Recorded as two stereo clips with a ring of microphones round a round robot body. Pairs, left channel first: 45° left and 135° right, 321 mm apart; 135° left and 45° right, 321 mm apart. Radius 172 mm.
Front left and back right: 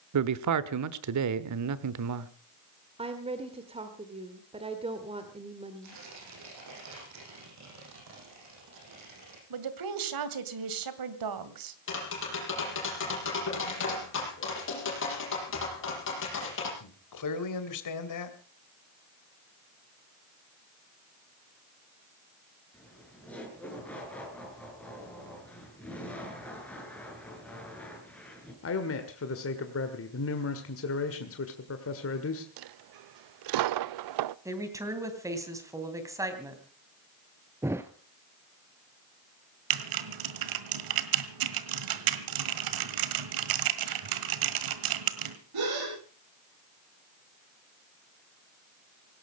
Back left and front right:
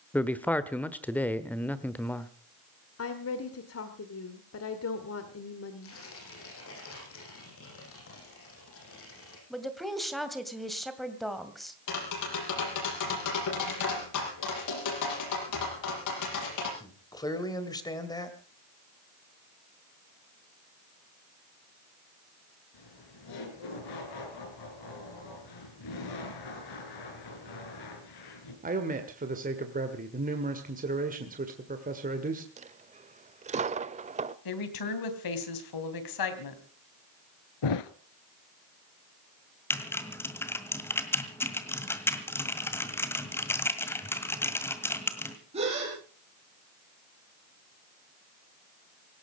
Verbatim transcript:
There'll be far too much today and nothing tomorrow. I'm ready to talk with you, but I don't want any money. But the prince shouted to his shepherd dogs. Clearly understand that? I omit, for the sake of brevity, the numerous considerations which the professor adduced. They returned with faces full of excitement.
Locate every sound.
0.1 s a man speaking: 140° right, 1.2 m
3.0 s a woman speaking: 160° left, 2.0 m
5.8 s tearing paper: 175° right, 8 m
9.5 s a woman speaking: 135° right, 2.5 m
11.9 s tapping: 100° left, 7 m
16.8 s a man speaking: 60° left, 2.5 m
22.7 s laughter: 130° left, 6.5 m
28.6 s a man speaking: 15° left, 1.9 m
32.6 s a dropped coin: 115° right, 0.5 m
34.5 s a woman speaking: 145° left, 3 m
37.6 s a thud: 145° left, 0.8 m
39.7 s typing on a keyboard: 145° right, 1.7 m
45.5 s a gasp: 115° right, 9 m